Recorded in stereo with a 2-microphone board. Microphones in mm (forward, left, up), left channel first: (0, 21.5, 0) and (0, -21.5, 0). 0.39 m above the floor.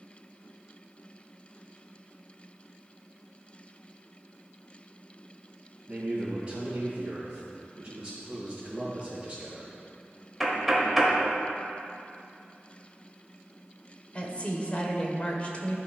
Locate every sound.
5.9 s a man speaking: 25° right (ahead or behind), 2.5 m
10.4 s knocking: 5° right (ahead or behind), 1.3 m
14.1 s a woman speaking: 30° left (ahead or behind), 1.1 m